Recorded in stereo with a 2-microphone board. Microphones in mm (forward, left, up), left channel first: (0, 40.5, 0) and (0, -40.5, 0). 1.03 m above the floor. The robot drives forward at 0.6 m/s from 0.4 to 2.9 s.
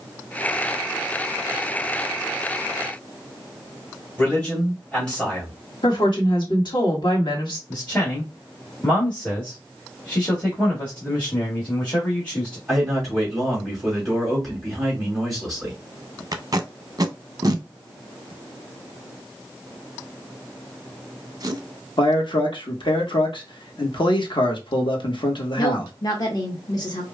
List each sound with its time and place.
4.2 s a man speaking: 15° left (ahead or behind), 2.5 m
5.8 s a woman speaking: 60° left (ahead or behind), 1.5 m
7.7 s a man speaking: 20° left (ahead or behind), 1.7 m
12.7 s a man speaking: centre (ahead or behind), 2.5 m
16.3 s tape being pulled: 45° right (ahead or behind), 0.5 m
22.0 s a man speaking: 70° left (ahead or behind), 1.0 m
25.6 s a woman speaking: 50° left (ahead or behind), 1.0 m